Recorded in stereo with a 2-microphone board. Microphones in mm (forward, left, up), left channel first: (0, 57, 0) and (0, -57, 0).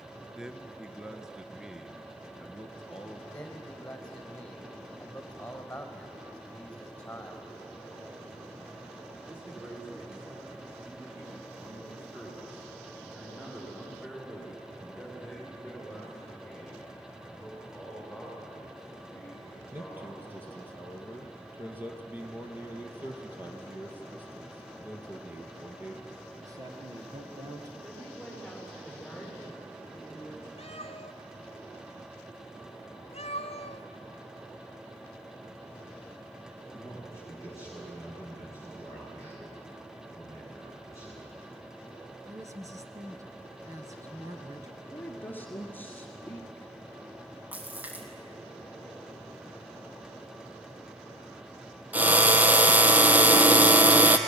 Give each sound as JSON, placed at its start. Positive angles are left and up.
{"t": 0.4, "sound": "a man speaking", "side_deg": -5, "distance_m": 1.2}
{"t": 3.3, "sound": "a man speaking", "side_deg": 10, "distance_m": 3.5}
{"t": 9.3, "sound": "a man speaking", "side_deg": -10, "distance_m": 7.5}
{"t": 15.2, "sound": "a man speaking", "side_deg": 0, "distance_m": 7.5}
{"t": 19.7, "sound": "a man speaking", "side_deg": -15, "distance_m": 3.0}
{"t": 26.4, "sound": "a man speaking", "side_deg": -30, "distance_m": 2.5}
{"t": 27.8, "sound": "a woman speaking", "side_deg": -5, "distance_m": 9.0}
{"t": 30.6, "sound": "a cat meowing", "side_deg": 60, "distance_m": 0.9}
{"t": 36.7, "sound": "a man speaking", "side_deg": -30, "distance_m": 6.0}
{"t": 42.3, "sound": "a woman speaking", "side_deg": -30, "distance_m": 1.5}
{"t": 44.9, "sound": "a woman speaking", "side_deg": 15, "distance_m": 1.8}
{"t": 47.5, "sound": "a splash", "side_deg": -15, "distance_m": 2.0}
{"t": 51.9, "sound": "a drill", "side_deg": -15, "distance_m": 1.2}